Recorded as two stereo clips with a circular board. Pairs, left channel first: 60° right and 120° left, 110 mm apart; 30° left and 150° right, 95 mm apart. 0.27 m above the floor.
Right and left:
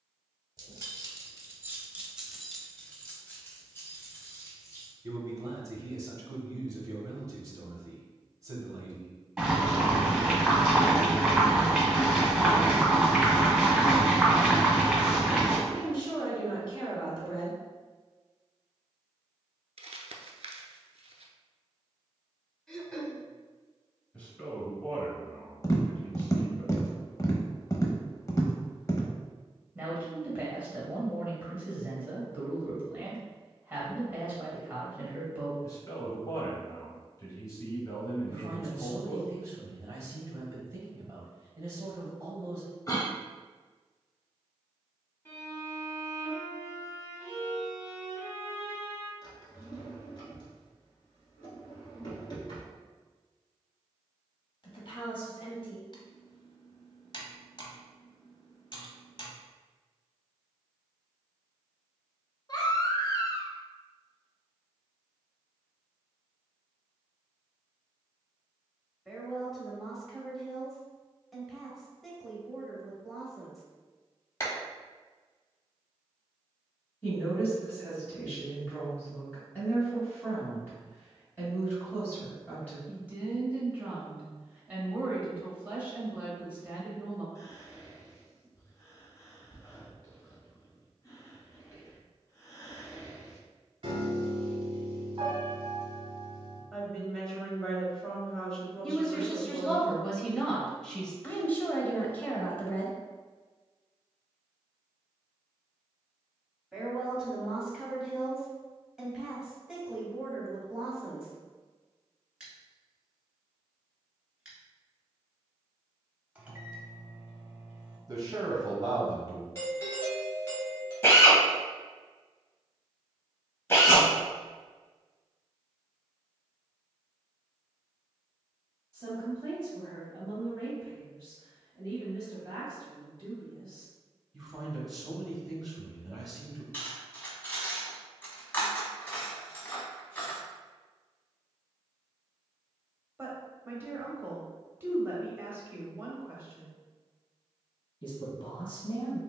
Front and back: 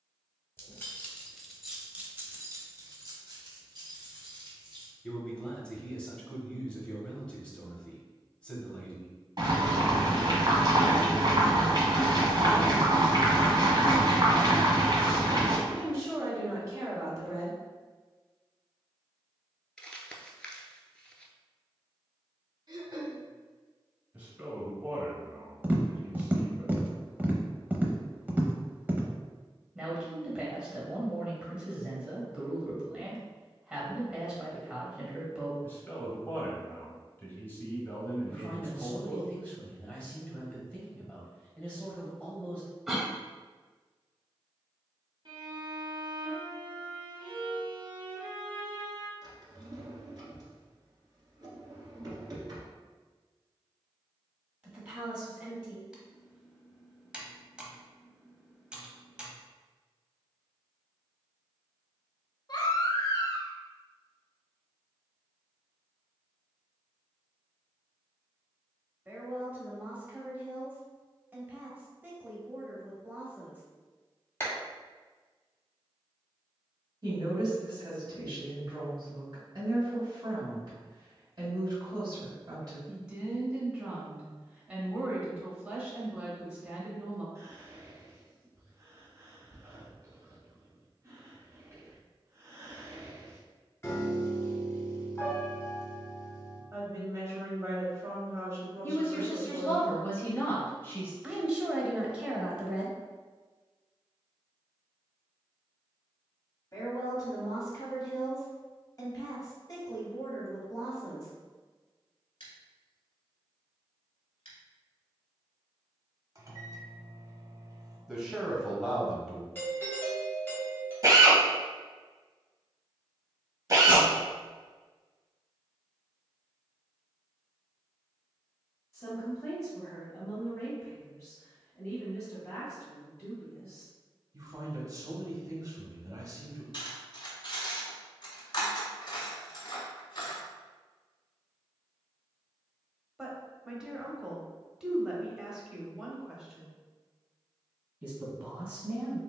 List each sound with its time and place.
0.6 s keys jangling: 85° left, 1.0 m; by 4.9 s 120° right, 1.7 m
5.0 s a man speaking: 100° left, 1.0 m
9.4 s boiling: 155° right, 1.4 m
15.7 s a woman speaking: 95° right, 1.9 m
19.8 s crumpling: 110° left, 0.6 m
22.7 s throat clearing: 140° right, 1.0 m
24.1 s a man speaking: 110° right, 1.1 m
25.6 s tapping: 90° right, 0.7 m
29.8 s a man speaking: 150° left, 1.4 m
35.6 s a man speaking: 30° right, 1.4 m
38.3 s a man speaking: 90° left, 1.7 m
42.9 s a cough: 70° right, 1.1 m
45.2 s a violin: 125° right, 1.3 m
49.2 s a drawer: 105° right, 1.4 m
54.6 s a woman speaking: 85° right, 1.9 m
55.9 s typing on a keyboard: 75° right, 0.8 m
62.5 s a baby crying: 10° right, 1.0 m
69.0 s a woman speaking: 150° right, 1.2 m
74.4 s a clap: 15° right, 1.2 m
77.0 s a woman speaking: 130° right, 1.9 m
82.9 s a woman speaking: 155° left, 1.0 m
87.3 s whispering: 110° right, 1.9 m
93.8 s a piano: 85° left, 1.0 m
96.7 s a woman speaking: 140° right, 1.5 m
98.8 s a woman speaking: 15° left, 1.0 m
101.2 s a woman speaking: 95° right, 0.9 m
106.7 s a woman speaking: 40° left, 1.7 m
112.4 s scissors: 35° left, 1.5 m
116.3 s a microwave: 170° right, 0.9 m
118.1 s a man speaking: 125° left, 1.2 m
119.5 s a doorbell: 20° right, 1.5 m
121.0 s a drill: 120° right, 1.0 m
123.8 s a whoosh: 80° right, 1.1 m
128.9 s a woman speaking: 75° left, 1.9 m
134.3 s a man speaking: 150° right, 1.0 m
136.7 s cutlery clinking: 10° left, 1.1 m
143.2 s a woman speaking: 140° left, 0.9 m
148.0 s a man speaking: 85° right, 1.8 m